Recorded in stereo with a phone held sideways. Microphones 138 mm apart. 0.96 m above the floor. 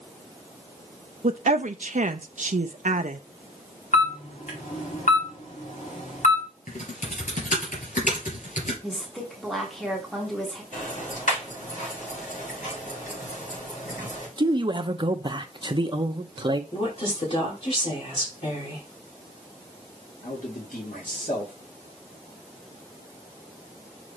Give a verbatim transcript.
With every chance she is at it. His thick black hair clung to his head. Do you ever go back to the old place? What does the doctor say? Asked Mary. I will do the deed myself.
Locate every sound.
1.2 s a woman speaking: 65° right (ahead or behind), 0.5 m
3.9 s a camera shutter: 65° left (ahead or behind), 2.5 m
6.7 s typing on a keyboard: 70° left (ahead or behind), 3 m
8.8 s a woman speaking: 5° left (ahead or behind), 2.0 m
10.7 s ticking: 70° left (ahead or behind), 5 m
14.4 s a man speaking: 35° right (ahead or behind), 0.8 m
16.7 s a woman speaking: 45° left (ahead or behind), 3.5 m
20.2 s a man speaking: 80° left, 1.7 m